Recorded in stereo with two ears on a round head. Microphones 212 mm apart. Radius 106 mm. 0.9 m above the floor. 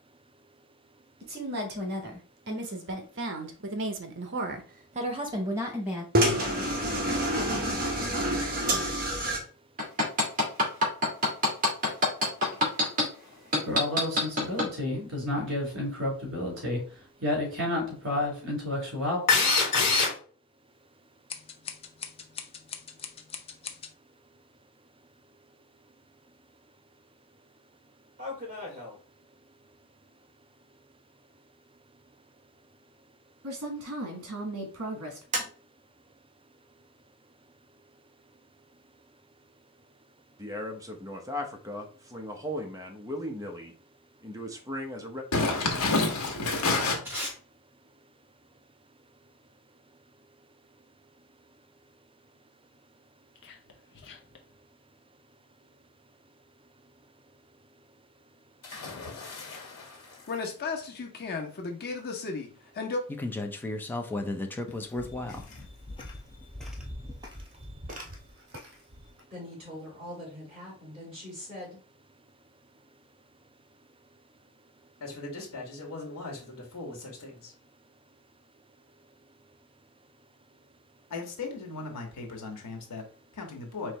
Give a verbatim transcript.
It soon led to another, and Missus Bennet found, with amazement and horror, that her husband would not advance. For although sensibility does not give incorruptibility, yet it cannot deprive intellectuality. How can I help? For some time, Tom made progress. The Arabs of North Africa fling a holy man willy-nilly into a spring as a re- Run as fast as you can for the gate of the city, and don't... You can judge for yourself whether the trip was worthwhile. Then he told her all that had happened, and she said... As for the dispatches, it wasn't wise for them to fool with such things. I have stated in one of my papers on tramps that, counting the board,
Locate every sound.
1.2 s a woman speaking: 45° right (ahead or behind), 1.9 m; by 6.0 s centre (ahead or behind), 1.0 m
6.2 s a drill: 40° right (ahead or behind), 1.0 m
9.8 s hammering: 35° right (ahead or behind), 1.9 m
13.7 s a man speaking: 55° right (ahead or behind), 3 m
19.3 s a drill: 75° left (ahead or behind), 2.5 m
21.3 s scissors: 25° left (ahead or behind), 0.6 m
28.2 s a man speaking: 35° right (ahead or behind), 2.5 m
33.4 s a woman speaking: 60° right (ahead or behind), 1.4 m
35.3 s tapping: 35° right (ahead or behind), 1.4 m
40.4 s a man speaking: 15° right (ahead or behind), 0.8 m
45.3 s a zipper: 75° left (ahead or behind), 1.3 m
47.0 s tape being pulled: 10° right (ahead or behind), 2.5 m
53.4 s whispering: 55° left (ahead or behind), 1.1 m
58.6 s a splash: 65° left (ahead or behind), 2 m
60.3 s a man speaking: 45° left (ahead or behind), 1.1 m
63.1 s a man speaking: 10° left (ahead or behind), 0.5 m
64.7 s footsteps: 50° left (ahead or behind), 1.3 m; by 69.2 s 55° right (ahead or behind), 1.6 m
69.3 s a woman speaking: 20° right (ahead or behind), 3 m
75.0 s a man speaking: 60° left (ahead or behind), 2 m
81.1 s a man speaking: 80° left, 1.4 m